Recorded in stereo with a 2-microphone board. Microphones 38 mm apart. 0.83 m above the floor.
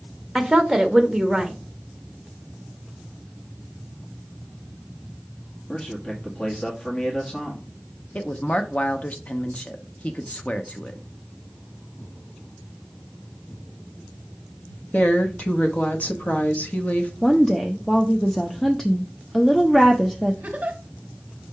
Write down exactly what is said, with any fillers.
I felt that it wouldn't be right. Mercer picked the place up for me at a song. It was Mark Wilder's penmanship. He could swear to it. There, to her glad surprise, he lay. One day, while he was out hunting, a little rabbit had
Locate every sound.
0.3 s a woman speaking: 10° right (ahead or behind), 1.4 m
5.7 s a man speaking: 25° left (ahead or behind), 1.6 m
8.2 s a woman speaking: 40° left (ahead or behind), 0.8 m
14.9 s a woman speaking: 45° left (ahead or behind), 1.0 m
17.2 s a woman speaking: 10° left (ahead or behind), 0.7 m
20.4 s a giggle: 45° right (ahead or behind), 1.0 m